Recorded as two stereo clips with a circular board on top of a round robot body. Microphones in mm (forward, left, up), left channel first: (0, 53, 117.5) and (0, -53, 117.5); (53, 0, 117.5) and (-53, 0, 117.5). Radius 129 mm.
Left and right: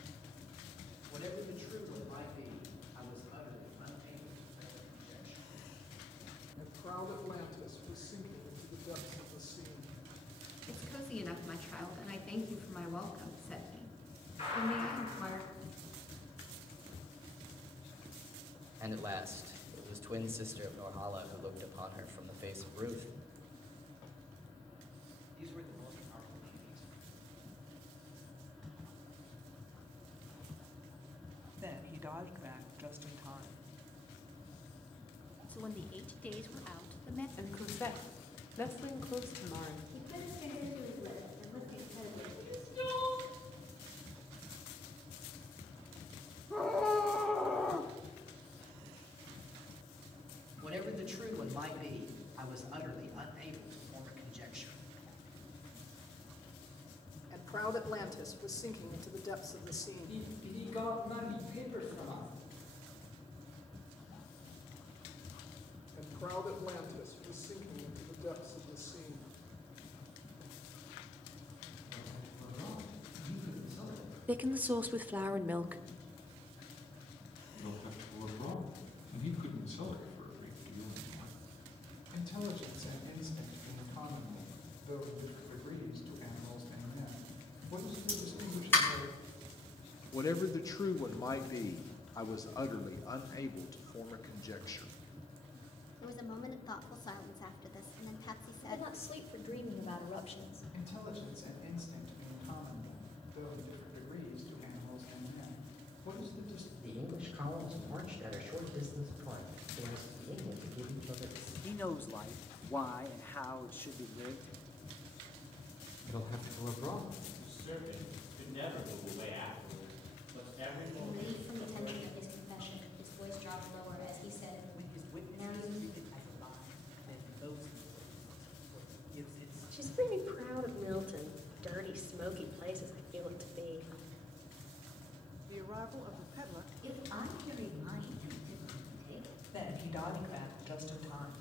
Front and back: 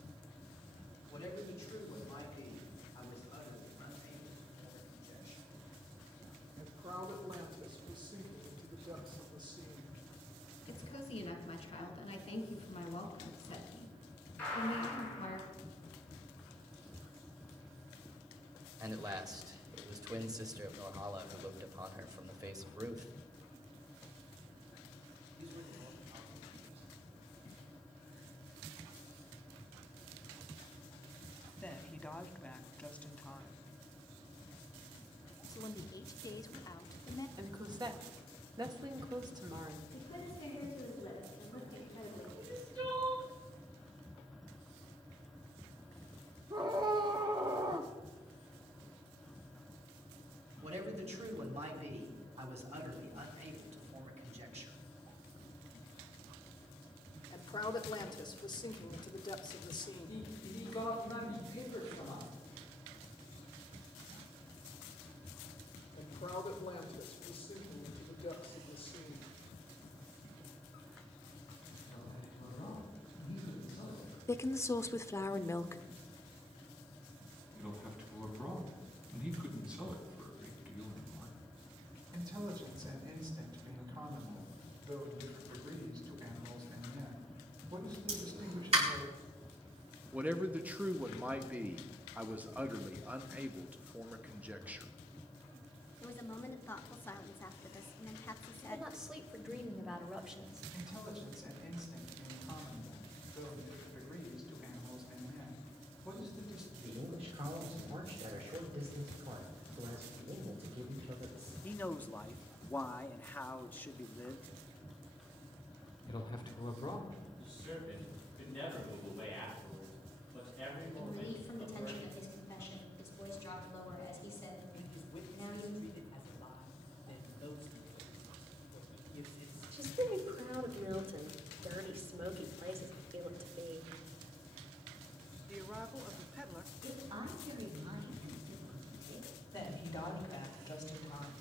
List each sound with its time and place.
1.1 s a man speaking: 55° left, 4.5 m; by 5.4 s 65° left, 10 m
6.6 s a woman speaking: 140° left, 2 m
10.7 s a woman speaking: 15° left, 3 m
14.4 s a gunshot: 75° left, 7 m
18.8 s a man speaking: 145° right, 1.6 m
25.4 s a man speaking: 175° right, 3 m
31.6 s a woman speaking: 60° right, 1.4 m
35.5 s a woman speaking: 20° left, 1.1 m
37.4 s a woman speaking: 150° left, 1.7 m
39.9 s a woman speaking: 55° left, 4.5 m
42.3 s crying: 135° left, 4.5 m
46.5 s a scream: 170° left, 1.9 m
50.6 s a man speaking: 175° right, 3.5 m
57.3 s a woman speaking: 40° left, 1.7 m
60.1 s a man speaking: 60° left, 8 m
65.9 s a woman speaking: 25° left, 1.7 m
71.8 s a man speaking: 35° left, 5 m
74.3 s a woman speaking: 35° right, 0.8 m
77.5 s a man speaking: 100° left, 4 m
82.1 s a man speaking: 130° left, 5.5 m
88.1 s a pop: 160° left, 6 m
90.1 s a man speaking: 115° left, 1.0 m
96.0 s a woman speaking: 60° left, 1.4 m
98.6 s a woman speaking: 95° left, 2 m
100.7 s a man speaking: 95° left, 6 m
106.8 s a man speaking: 170° right, 3 m
111.6 s a man speaking: 50° left, 1.0 m
116.1 s a man speaking: 40° left, 2.0 m
117.4 s a man speaking: 80° left, 6.5 m
121.0 s a woman speaking: 60° left, 4.5 m
124.7 s a man speaking: 30° left, 2 m
129.7 s a woman speaking: 165° right, 3 m
135.5 s a woman speaking: 100° right, 0.9 m
136.8 s a woman speaking: 155° right, 4 m
139.5 s a woman speaking: 50° left, 4 m